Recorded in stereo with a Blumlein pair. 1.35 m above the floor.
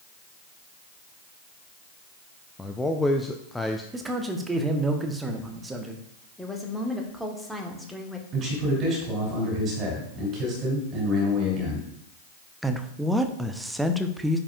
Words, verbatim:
I've always, I... His conscience gave him no concern upon the subject. There was a moment of cold silence during which... And she put a dishcloth under his head and kissed him and ran away again. And what a centerpiece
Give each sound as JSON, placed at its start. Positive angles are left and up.
{"t": 2.6, "sound": "a man speaking", "azimuth_deg": 10, "distance_m": 0.5}
{"t": 3.9, "sound": "a man speaking", "azimuth_deg": -10, "distance_m": 1.0}
{"t": 6.4, "sound": "a woman speaking", "azimuth_deg": 5, "distance_m": 1.3}
{"t": 8.3, "sound": "a man speaking", "azimuth_deg": -25, "distance_m": 3.0}
{"t": 12.6, "sound": "a woman speaking", "azimuth_deg": -5, "distance_m": 0.7}